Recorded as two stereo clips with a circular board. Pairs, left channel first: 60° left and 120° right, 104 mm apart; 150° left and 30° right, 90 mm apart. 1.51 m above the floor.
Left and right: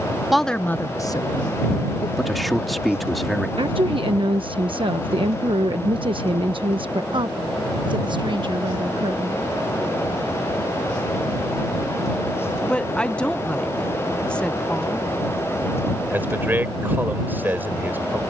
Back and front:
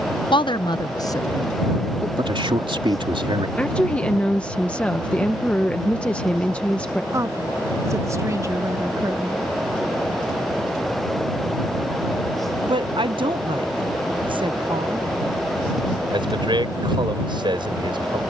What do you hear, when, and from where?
0.3 s a woman speaking: 150° left; by 2.1 s 80° left
2.2 s a man speaking: 30° right
3.6 s a woman speaking: 135° right
7.1 s a woman speaking: 85° right
12.6 s a woman speaking: 20° right
16.1 s a man speaking: 50° right